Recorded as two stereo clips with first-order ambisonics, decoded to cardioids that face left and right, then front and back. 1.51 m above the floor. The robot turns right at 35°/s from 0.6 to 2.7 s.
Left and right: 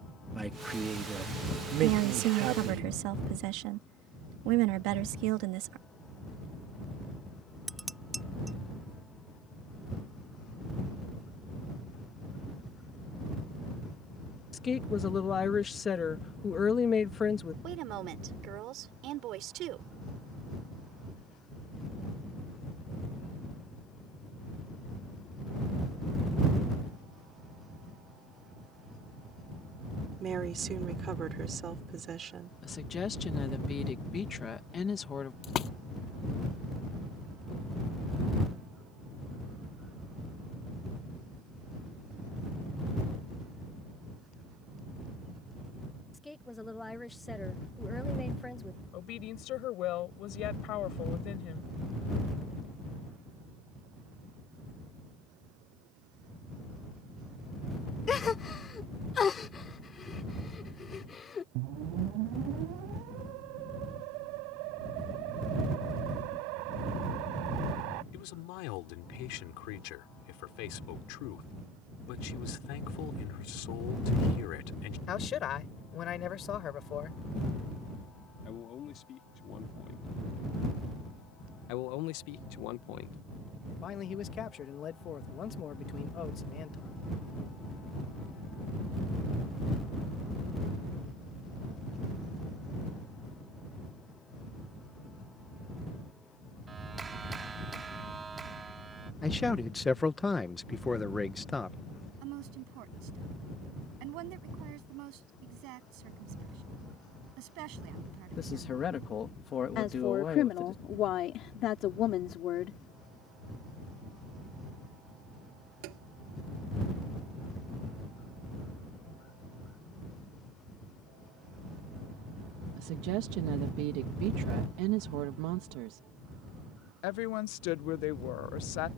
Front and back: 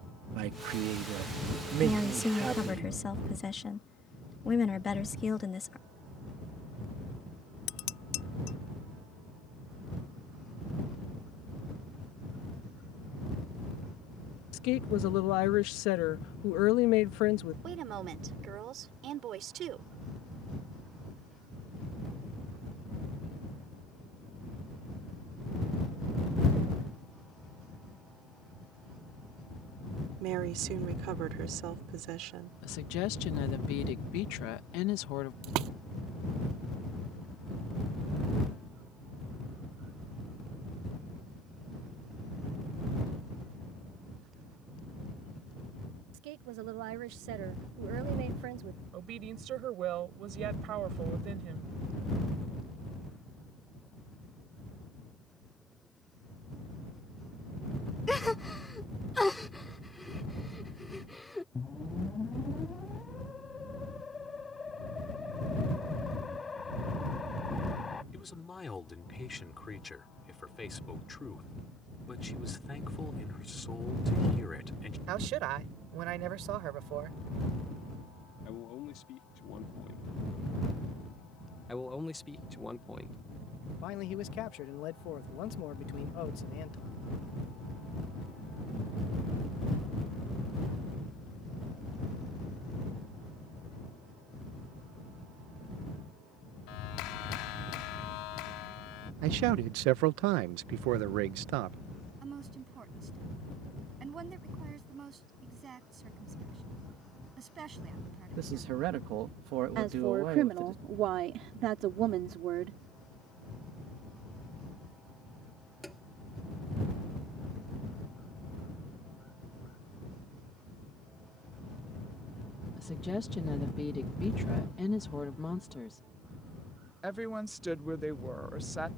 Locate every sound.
0.3 s a man speaking: 175° right; by 2.8 s 100° right
1.8 s a woman speaking: 105° right; by 5.8 s 75° right
7.7 s dishes clattering: 10° right
14.5 s a woman speaking: 20° left
17.6 s a woman speaking: 130° right
30.2 s a woman speaking: 150° right
32.6 s a woman speaking: 20° left
35.4 s a splash: 145° left
46.1 s a woman speaking: 175° left
48.9 s a woman speaking: 135° left
58.1 s a gasp: 80° left
61.5 s a whoosh: 75° right
68.1 s a man speaking: 80° left
75.1 s a man speaking: 145° left
78.5 s a man speaking: 35° left
81.7 s a man speaking: 85° left
83.8 s a man speaking: 35° left
96.7 s a clap: 20° right
99.2 s a man speaking: 170° left
102.2 s a woman speaking: 115° right
108.4 s a man speaking: 150° left
109.8 s a woman speaking: 140° left
115.8 s tapping: 90° right
122.8 s a woman speaking: 80° right
127.0 s a woman speaking: 95° left